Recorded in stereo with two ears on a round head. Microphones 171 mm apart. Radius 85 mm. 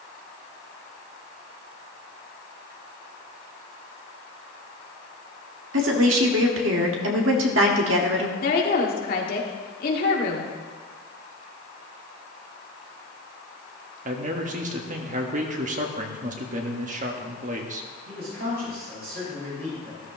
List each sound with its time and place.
5.7 s a woman speaking: 75° right (ahead or behind), 1.7 m
8.4 s a woman speaking: 50° left (ahead or behind), 2 m
14.1 s a man speaking: 40° right (ahead or behind), 1.5 m
18.1 s a man speaking: 55° right (ahead or behind), 5 m